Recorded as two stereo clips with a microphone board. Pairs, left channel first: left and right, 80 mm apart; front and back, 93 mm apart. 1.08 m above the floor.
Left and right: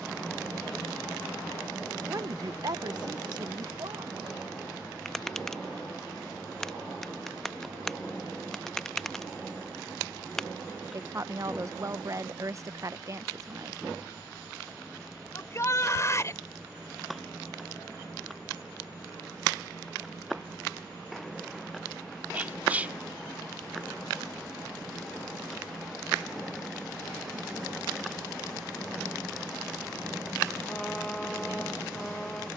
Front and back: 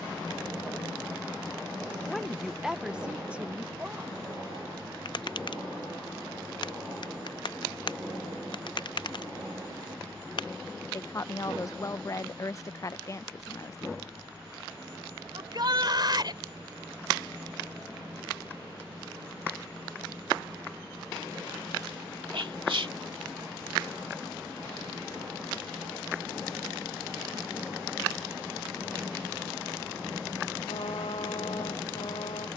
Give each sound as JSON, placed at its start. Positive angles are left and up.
{"t": 2.1, "sound": "a woman speaking", "azimuth_deg": -85}
{"t": 5.0, "sound": "tapping", "azimuth_deg": 5}
{"t": 10.9, "sound": "a woman speaking", "azimuth_deg": -45}
{"t": 15.3, "sound": "a shout", "azimuth_deg": 140}
{"t": 22.3, "sound": "whispering", "azimuth_deg": -160}
{"t": 30.7, "sound": "a trumpet", "azimuth_deg": 10}